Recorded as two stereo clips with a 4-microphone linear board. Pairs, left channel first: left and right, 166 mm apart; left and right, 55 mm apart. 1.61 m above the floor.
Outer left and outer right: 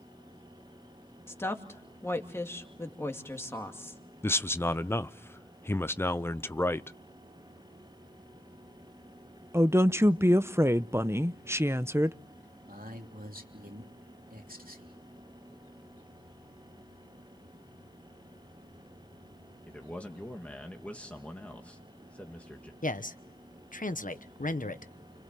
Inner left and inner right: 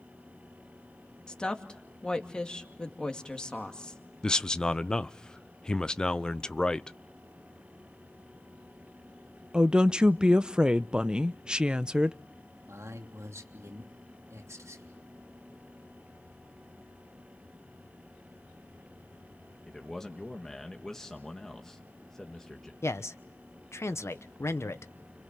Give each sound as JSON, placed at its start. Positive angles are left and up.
{"t": 1.3, "sound": "a woman speaking", "side_deg": 15, "distance_m": 2.5}
{"t": 4.2, "sound": "a man speaking", "side_deg": 15, "distance_m": 0.7}
{"t": 9.5, "sound": "a woman speaking", "side_deg": -15, "distance_m": 0.6}
{"t": 12.7, "sound": "a man speaking", "side_deg": -60, "distance_m": 3.0}
{"t": 19.7, "sound": "a man speaking", "side_deg": 10, "distance_m": 1.5}
{"t": 22.8, "sound": "a man speaking", "side_deg": 55, "distance_m": 1.1}